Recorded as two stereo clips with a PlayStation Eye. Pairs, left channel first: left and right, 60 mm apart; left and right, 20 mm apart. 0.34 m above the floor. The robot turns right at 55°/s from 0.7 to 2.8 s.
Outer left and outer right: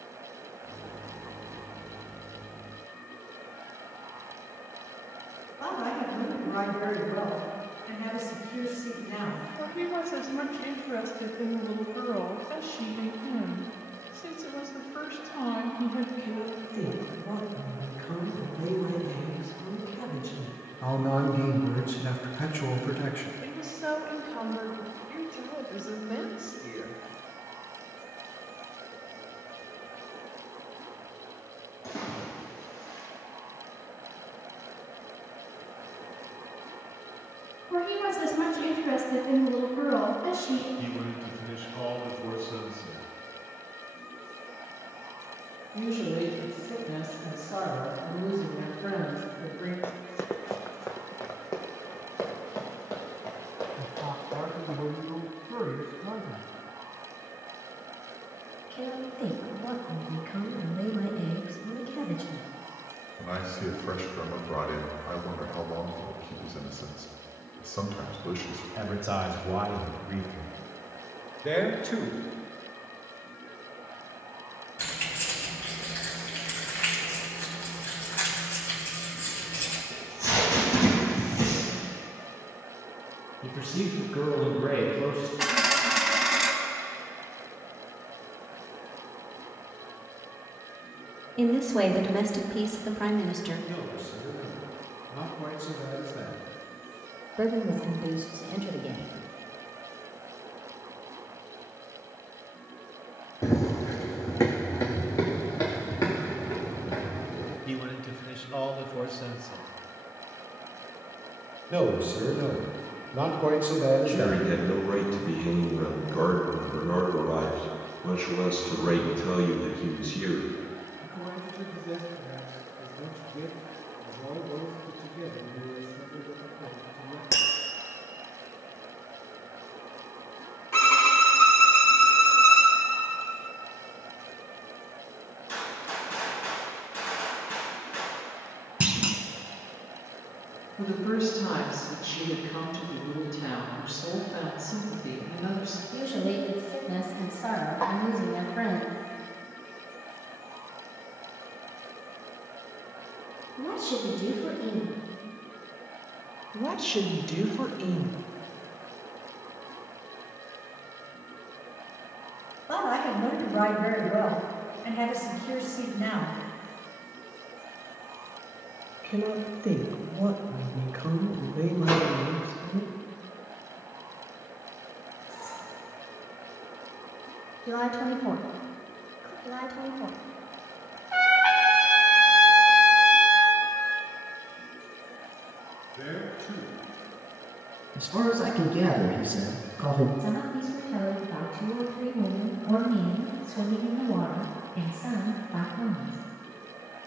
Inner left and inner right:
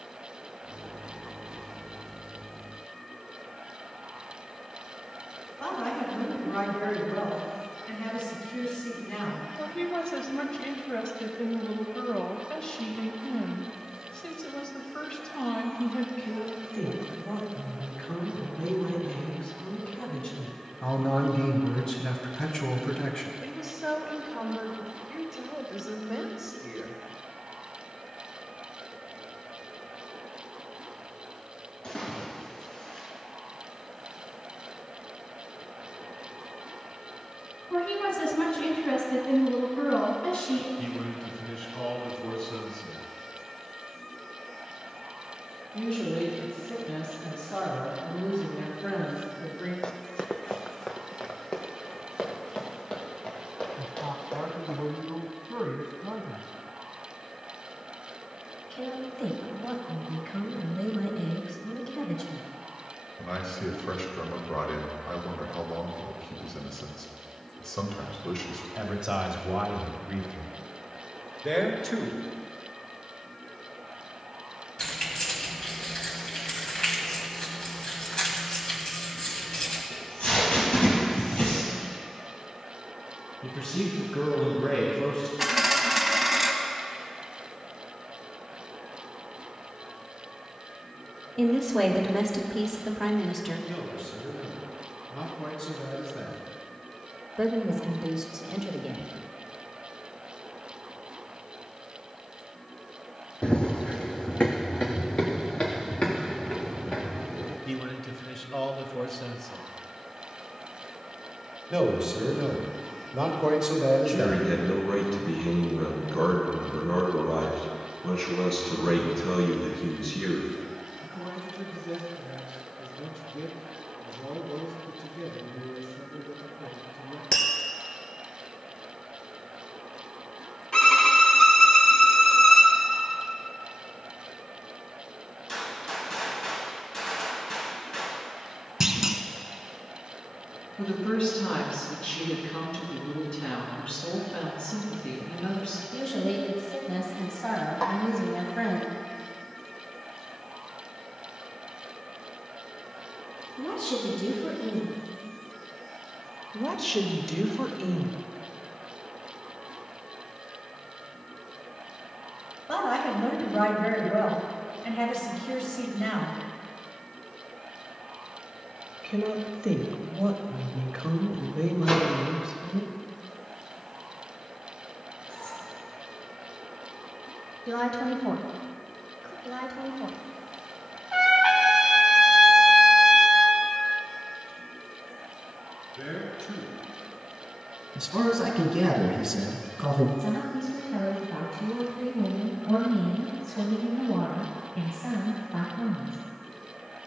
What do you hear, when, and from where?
5.6 s a woman speaking: 65° left (ahead or behind), 3 m
9.6 s a woman speaking: 50° left (ahead or behind), 1.3 m
16.2 s a woman speaking: 60° left (ahead or behind), 2.5 m
20.8 s a man speaking: 40° left (ahead or behind), 1.8 m
23.4 s a woman speaking: 15° right (ahead or behind), 1.1 m
25.1 s a woman speaking: 20° right (ahead or behind), 1.4 m
31.8 s a splash: 75° left (ahead or behind), 3.5 m
37.7 s a woman speaking: 65° left (ahead or behind), 3 m
40.8 s a man speaking: 35° left (ahead or behind), 2.5 m
45.7 s a woman speaking: 60° left (ahead or behind), 2.5 m
49.8 s running footsteps: 40° left (ahead or behind), 0.6 m; by 54.8 s 65° left (ahead or behind), 4.5 m
53.8 s a man speaking: 55° right (ahead or behind), 1.6 m
58.7 s a woman speaking: 30° left (ahead or behind), 1.8 m
63.2 s a man speaking: 35° left (ahead or behind), 1.2 m
68.8 s a man speaking: 45° right (ahead or behind), 1.3 m
71.4 s a man speaking: 20° left (ahead or behind), 1.1 m
74.8 s keys jangling: 40° left (ahead or behind), 1.7 m
79.9 s tape being pulled: 80° left, 5 m
83.4 s a man speaking: 45° left (ahead or behind), 2.5 m
85.4 s a dropped coin: 5° right (ahead or behind), 1.2 m
91.4 s a woman speaking: 10° left (ahead or behind), 1.0 m
93.7 s a man speaking: 45° left (ahead or behind), 3 m
97.4 s a woman speaking: 30° right (ahead or behind), 1.2 m
103.4 s running footsteps: 60° left (ahead or behind), 0.9 m; by 107.5 s 80° left, 3.5 m
107.7 s a man speaking: 15° left (ahead or behind), 0.9 m
111.7 s a man speaking: 30° right (ahead or behind), 1.5 m
114.0 s a man speaking: 25° left (ahead or behind), 3 m
121.0 s a man speaking: 40° left (ahead or behind), 2.5 m
127.3 s tapping: 60° left (ahead or behind), 1.5 m
130.7 s a violin: 55° left (ahead or behind), 1.8 m
135.5 s a gunshot: 35° left (ahead or behind), 2 m
138.8 s a clunk: 25° right (ahead or behind), 0.9 m
140.8 s a woman speaking: 65° left (ahead or behind), 3 m
145.9 s a woman speaking: 35° left (ahead or behind), 2.5 m
147.8 s a snare drum: 30° left (ahead or behind), 2.5 m
153.6 s a woman speaking: 60° left (ahead or behind), 4 m
156.5 s a woman speaking: 10° left (ahead or behind), 0.9 m
162.7 s a woman speaking: 45° left (ahead or behind), 1.9 m
169.0 s a woman speaking: 45° right (ahead or behind), 1.1 m
171.8 s a microwave: 45° left (ahead or behind), 1.9 m
175.3 s a squeak: 80° left, 3 m
177.7 s a woman speaking: 45° left (ahead or behind), 1.6 m
179.4 s a woman speaking: centre (ahead or behind), 1.5 m
181.1 s a trumpet: 15° right (ahead or behind), 1.3 m
186.0 s a man speaking: 45° left (ahead or behind), 2.5 m
187.9 s a man speaking: 30° right (ahead or behind), 2 m
190.2 s a woman speaking: 25° left (ahead or behind), 1.9 m